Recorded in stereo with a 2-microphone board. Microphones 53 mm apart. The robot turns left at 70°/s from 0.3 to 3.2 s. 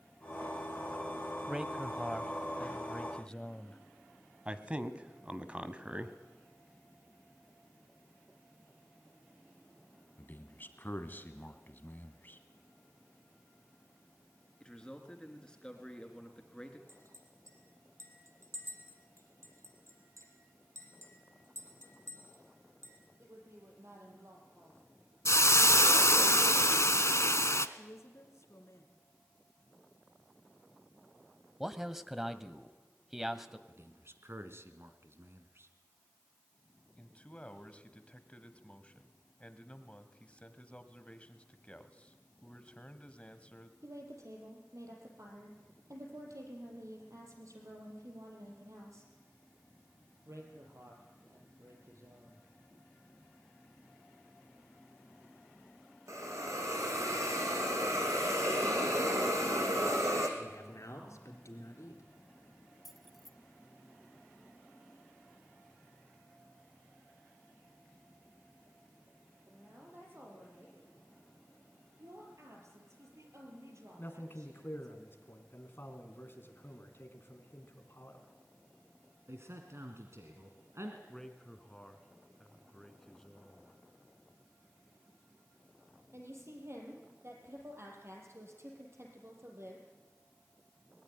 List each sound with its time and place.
1.5 s a man speaking: 15° right (ahead or behind), 1.0 m; by 3.8 s 15° left (ahead or behind), 1.0 m
4.5 s a man speaking: 20° right (ahead or behind), 1.3 m
10.2 s a man speaking: 35° left (ahead or behind), 1.4 m
14.6 s a man speaking: 15° left (ahead or behind), 3 m
16.9 s a clink: 70° right (ahead or behind), 4 m
23.2 s a woman speaking: 60° right (ahead or behind), 6.5 m
25.2 s a hiss: 65° left (ahead or behind), 1.0 m
27.8 s a woman speaking: 65° left (ahead or behind), 3 m
31.6 s a man speaking: 5° right (ahead or behind), 1.2 m
33.7 s a man speaking: 50° right (ahead or behind), 1.9 m
37.0 s a man speaking: 20° left (ahead or behind), 1.4 m
43.8 s a woman speaking: 80° right, 6.5 m
50.2 s a man speaking: 70° right (ahead or behind), 6 m
56.1 s a hiss: 70° right (ahead or behind), 3.5 m
60.4 s a man speaking: 70° left (ahead or behind), 4 m
62.9 s keys jangling: centre (ahead or behind), 1.2 m
69.5 s a woman speaking: 40° right (ahead or behind), 8 m
72.0 s a woman speaking: 65° right (ahead or behind), 6 m
74.0 s a man speaking: 45° left (ahead or behind), 3 m
79.3 s a man speaking: 60° right (ahead or behind), 2.5 m
81.1 s a man speaking: 10° left (ahead or behind), 2 m
86.1 s a woman speaking: 55° right (ahead or behind), 6 m